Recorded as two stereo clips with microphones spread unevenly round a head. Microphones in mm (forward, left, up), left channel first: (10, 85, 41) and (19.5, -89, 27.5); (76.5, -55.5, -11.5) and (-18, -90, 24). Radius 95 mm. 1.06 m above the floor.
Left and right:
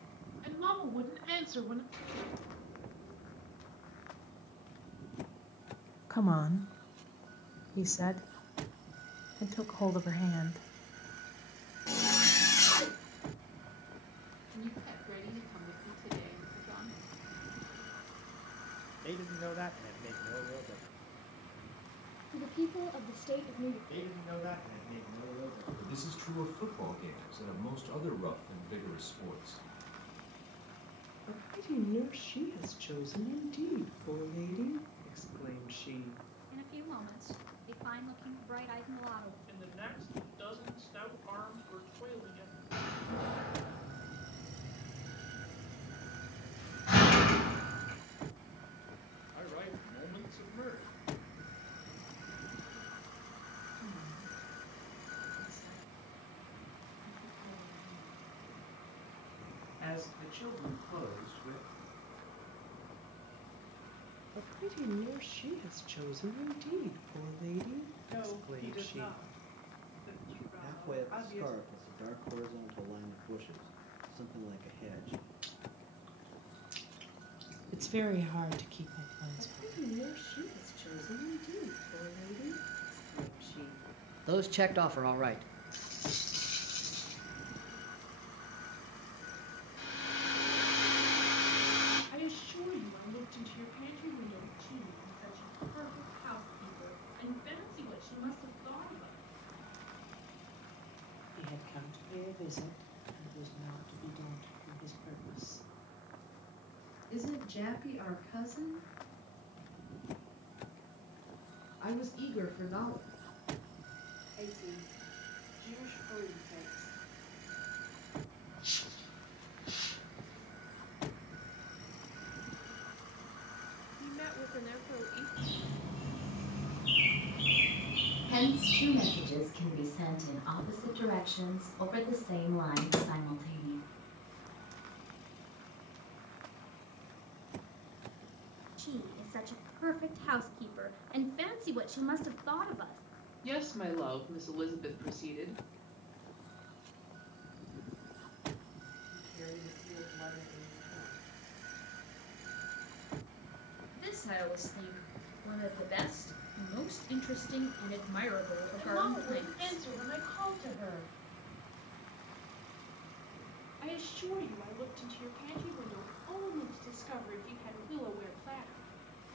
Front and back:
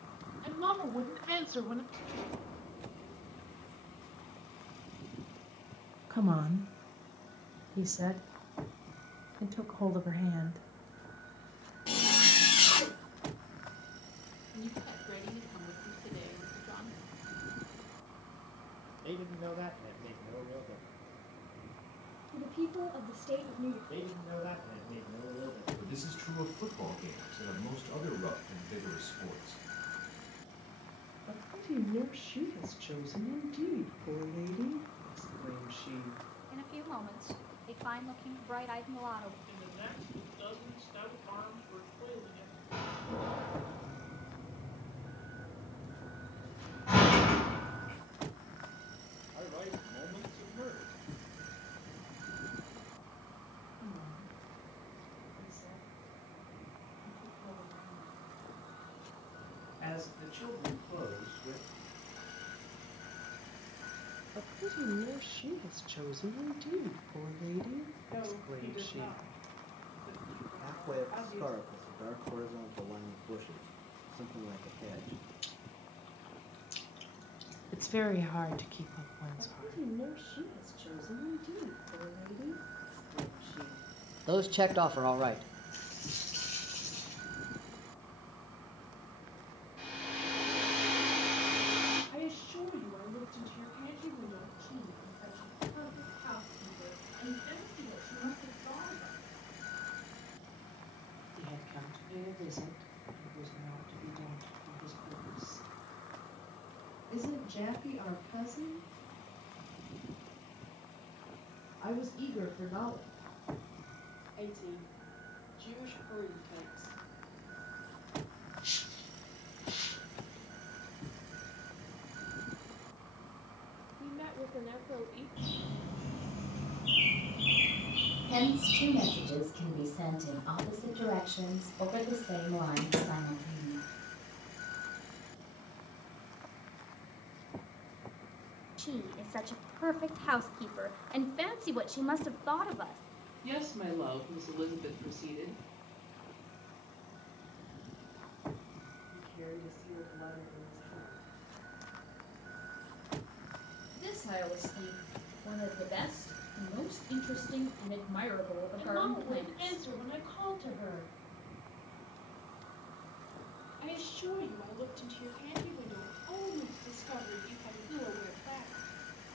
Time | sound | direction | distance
0.4 | a woman speaking | 120° right | 2 m
1.9 | an explosion | 65° left | 7 m
6.1 | a woman speaking | 145° left | 0.6 m
11.9 | a zipper | 45° left | 0.5 m
14.5 | a woman speaking | 20° right | 3.5 m
19.0 | a man speaking | 175° left | 0.8 m
22.3 | a woman speaking | 155° left | 0.9 m
23.9 | a man speaking | 85° left | 4 m
25.8 | a man speaking | 35° left | 5 m
31.3 | a woman speaking | 140° left | 2.0 m
36.5 | a woman speaking | 75° right | 1.5 m
39.5 | a woman speaking | 5° left | 5 m
42.7 | a door slam | 100° left | 3 m
49.3 | a man speaking | 135° left | 1.3 m
53.7 | a woman speaking | 100° left | 4.5 m
59.8 | a man speaking | 55° left | 6.5 m
64.3 | a woman speaking | 110° right | 1.2 m
68.1 | a woman speaking | 75° left | 3.5 m
70.6 | a man speaking | 85° right | 1.0 m
75.4 | chewing | straight ahead | 2 m
77.7 | a woman speaking | 40° right | 1.3 m
79.4 | a woman speaking | 125° left | 2 m
84.3 | a man speaking | 110° right | 0.9 m
85.7 | a dropped coin | 75° left | 3.5 m
89.8 | a hair dryer | 120° left | 3.5 m
92.1 | a woman speaking | 85° left | 2 m
94.6 | a woman speaking | 65° left | 7.5 m
101.4 | a woman speaking | 145° left | 3 m
107.1 | a woman speaking | 65° left | 5 m
111.8 | a woman speaking | 75° left | 1.4 m
114.4 | a woman speaking | 15° right | 3.5 m
118.6 | a whoosh | 30° left | 5 m
124.0 | a woman speaking | 135° left | 0.9 m
125.4 | a bird | 50° left | 4 m
128.3 | a woman speaking | 80° left | 6 m
132.8 | a door slam | 165° left | 0.8 m
138.8 | a woman speaking | 75° right | 1.5 m
143.4 | a woman speaking | straight behind | 1.9 m
149.1 | a woman speaking | 5° left | 6 m
154.0 | a woman speaking | 70° left | 2 m
158.8 | a woman speaking | 5° left | 6.5 m
163.8 | a woman speaking | 10° left | 3.5 m